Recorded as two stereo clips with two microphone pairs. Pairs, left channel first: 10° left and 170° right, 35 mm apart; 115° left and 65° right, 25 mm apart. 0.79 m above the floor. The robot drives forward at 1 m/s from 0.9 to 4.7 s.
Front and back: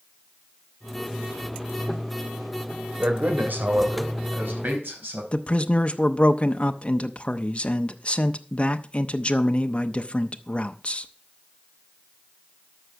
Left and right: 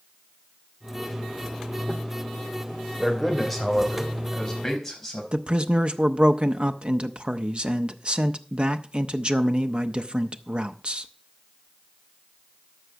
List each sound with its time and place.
3.0 s a man speaking: 150° right, 2.5 m; by 5.2 s 165° right, 4 m
5.3 s a man speaking: 30° right, 0.6 m